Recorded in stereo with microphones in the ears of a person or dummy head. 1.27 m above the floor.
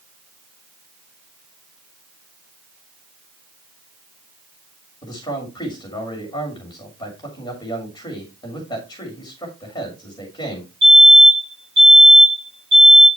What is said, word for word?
The strong priest had already armed himself by plucking up a young tree, and with that tree he struck the heads as they came.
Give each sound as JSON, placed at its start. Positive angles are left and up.
{"t": 5.0, "sound": "a man speaking", "side_deg": 25, "distance_m": 2.0}
{"t": 10.8, "sound": "a fire alarm", "side_deg": -60, "distance_m": 4.0}